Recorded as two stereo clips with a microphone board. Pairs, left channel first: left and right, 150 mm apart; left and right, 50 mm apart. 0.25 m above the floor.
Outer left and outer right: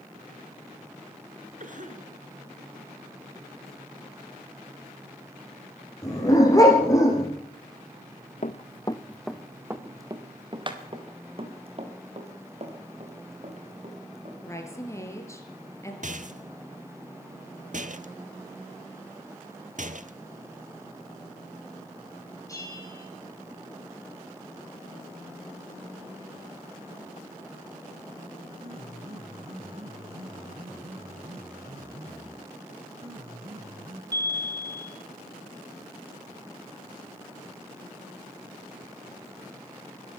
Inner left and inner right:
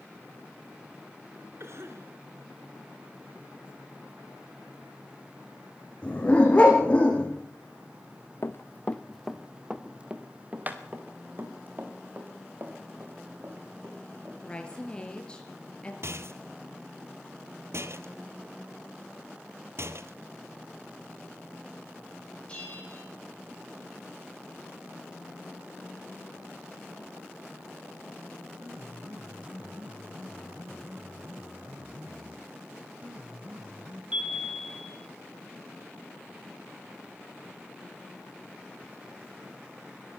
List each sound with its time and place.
1.6 s a cough: 60° right (ahead or behind), 4 m
6.0 s a dog barking: 25° left (ahead or behind), 7.5 m
8.4 s running footsteps: 55° left (ahead or behind), 1.3 m; by 14.3 s 50° right (ahead or behind), 8.5 m
14.4 s a woman speaking: 20° left (ahead or behind), 4 m
16.0 s a rattle: 60° right (ahead or behind), 1.2 m
22.5 s a bell: 20° left (ahead or behind), 10 m
28.6 s a piano: 40° right (ahead or behind), 3 m
34.1 s a chime: 25° right (ahead or behind), 7 m